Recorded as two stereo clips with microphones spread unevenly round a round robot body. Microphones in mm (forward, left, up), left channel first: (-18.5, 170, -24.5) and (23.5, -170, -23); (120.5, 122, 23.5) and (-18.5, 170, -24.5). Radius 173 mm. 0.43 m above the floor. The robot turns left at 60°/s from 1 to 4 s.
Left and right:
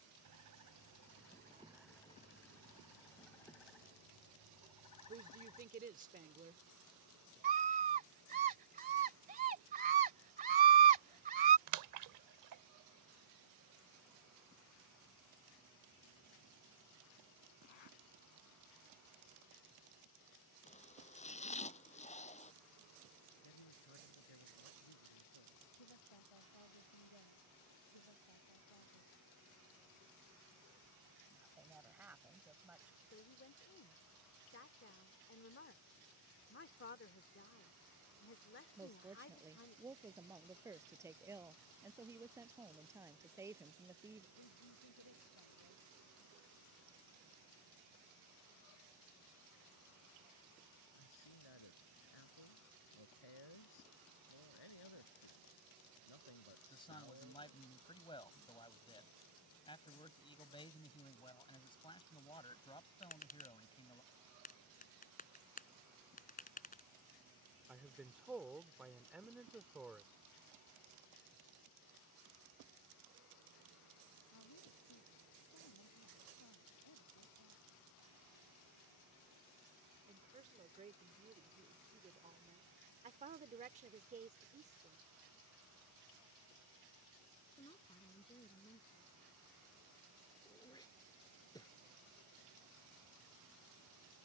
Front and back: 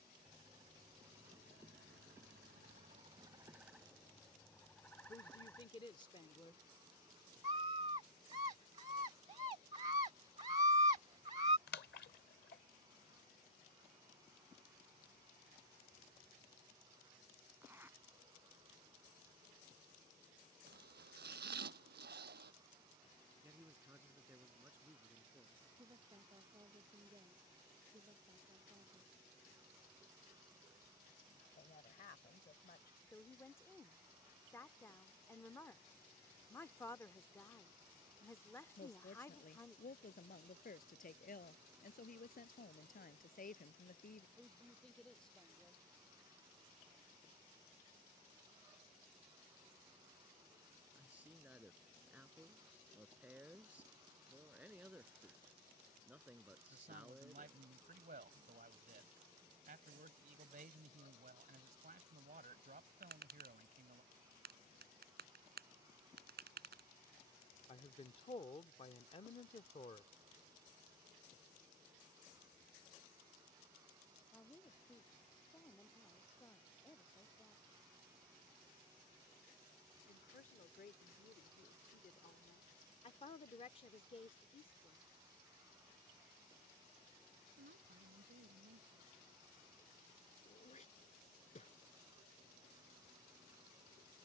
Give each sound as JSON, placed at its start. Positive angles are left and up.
{"t": 0.2, "sound": "a bird", "azimuth_deg": -120}
{"t": 5.1, "sound": "a woman speaking", "azimuth_deg": -85}
{"t": 7.4, "sound": "a scream", "azimuth_deg": -145}
{"t": 11.7, "sound": "a splash", "azimuth_deg": -50}
{"t": 17.6, "sound": "a zipper", "azimuth_deg": 85}
{"t": 20.7, "sound": "chopping", "azimuth_deg": 170}
{"t": 23.4, "sound": "a man speaking", "azimuth_deg": 85}
{"t": 25.8, "sound": "a woman speaking", "azimuth_deg": 100}
{"t": 31.3, "sound": "a woman speaking", "azimuth_deg": 0}
{"t": 33.1, "sound": "a woman speaking", "azimuth_deg": 70}
{"t": 38.8, "sound": "a woman speaking", "azimuth_deg": 0}
{"t": 44.4, "sound": "a woman speaking", "azimuth_deg": 65}
{"t": 50.9, "sound": "a man speaking", "azimuth_deg": 80}
{"t": 56.7, "sound": "a man speaking", "azimuth_deg": 170}
{"t": 63.0, "sound": "tapping", "azimuth_deg": 165}
{"t": 67.7, "sound": "a man speaking", "azimuth_deg": 0}
{"t": 74.3, "sound": "a woman speaking", "azimuth_deg": 55}
{"t": 80.1, "sound": "a woman speaking", "azimuth_deg": -25}
{"t": 83.0, "sound": "a woman speaking", "azimuth_deg": -55}
{"t": 87.6, "sound": "a woman speaking", "azimuth_deg": 175}
{"t": 90.5, "sound": "throat clearing", "azimuth_deg": 20}